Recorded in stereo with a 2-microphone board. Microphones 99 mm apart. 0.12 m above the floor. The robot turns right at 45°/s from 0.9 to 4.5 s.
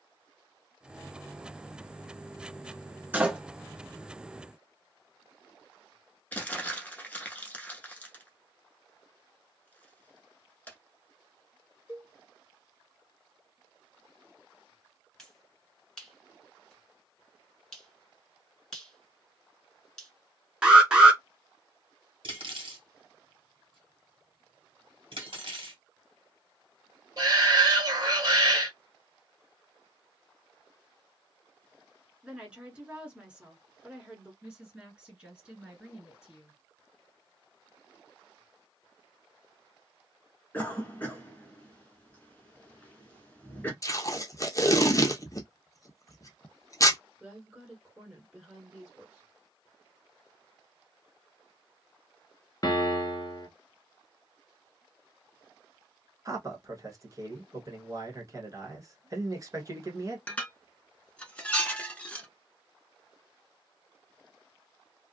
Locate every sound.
3.1 s a door slam: 15° right (ahead or behind), 0.8 m; by 3.4 s 10° right (ahead or behind), 0.8 m
6.3 s crumpling: 15° left (ahead or behind), 0.8 m
11.9 s a cowbell: 25° right (ahead or behind), 1.8 m
15.2 s a finger snap: 5° left (ahead or behind), 1.2 m
20.6 s an alarm: 10° right (ahead or behind), 1.1 m
22.2 s cutlery clinking: 60° right (ahead or behind), 1.6 m
27.2 s a shout: 35° right (ahead or behind), 2 m
32.2 s a woman speaking: 10° right (ahead or behind), 1.3 m
34.4 s a woman speaking: 10° right (ahead or behind), 2 m
40.5 s a cough: 20° left (ahead or behind), 1.0 m
43.8 s tape being pulled: 35° left (ahead or behind), 0.6 m
47.2 s a woman speaking: 5° right (ahead or behind), 1.4 m
52.6 s a piano: 40° left (ahead or behind), 0.7 m
56.2 s a man speaking: 35° right (ahead or behind), 1.3 m
60.3 s dishes clattering: 15° left (ahead or behind), 0.7 m